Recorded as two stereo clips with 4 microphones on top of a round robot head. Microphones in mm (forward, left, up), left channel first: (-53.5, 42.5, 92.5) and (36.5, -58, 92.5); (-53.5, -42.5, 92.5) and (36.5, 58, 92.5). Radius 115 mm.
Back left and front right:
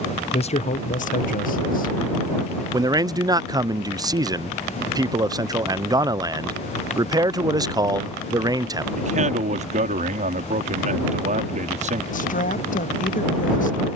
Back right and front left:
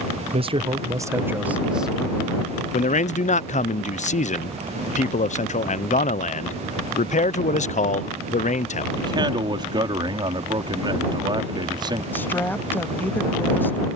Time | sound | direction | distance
0.3 | a man speaking | 90° left | ?
2.7 | a man speaking | 110° right | ?
9.0 | a man speaking | 10° right | ?
12.1 | a woman speaking | 150° left | ?